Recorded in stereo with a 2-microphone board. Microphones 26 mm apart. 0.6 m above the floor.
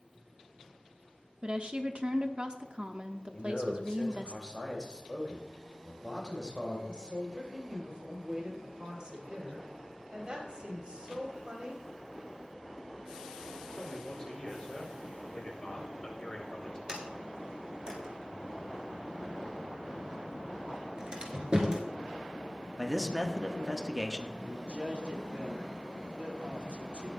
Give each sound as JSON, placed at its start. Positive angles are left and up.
{"t": 1.4, "sound": "a woman speaking", "side_deg": -40, "distance_m": 1.0}
{"t": 3.3, "sound": "a man speaking", "side_deg": 35, "distance_m": 3.5}
{"t": 6.9, "sound": "a woman speaking", "side_deg": -35, "distance_m": 3.0}
{"t": 13.6, "sound": "a man speaking", "side_deg": 30, "distance_m": 3.0}
{"t": 16.9, "sound": "a sliding door", "side_deg": -35, "distance_m": 2.0}
{"t": 22.8, "sound": "a man speaking", "side_deg": -10, "distance_m": 1.0}
{"t": 24.4, "sound": "a man speaking", "side_deg": -60, "distance_m": 1.8}